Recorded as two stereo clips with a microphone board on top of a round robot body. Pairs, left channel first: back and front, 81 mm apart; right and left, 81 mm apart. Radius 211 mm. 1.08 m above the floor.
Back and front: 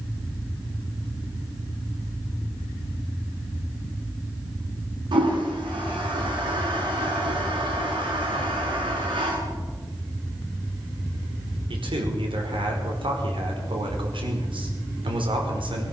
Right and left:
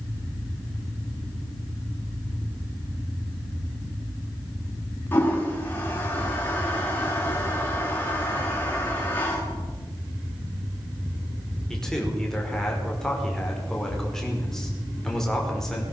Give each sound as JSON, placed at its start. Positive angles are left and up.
{"t": 5.1, "sound": "a toilet flushing", "azimuth_deg": -25, "distance_m": 5.5}
{"t": 11.7, "sound": "a man speaking", "azimuth_deg": -5, "distance_m": 5.0}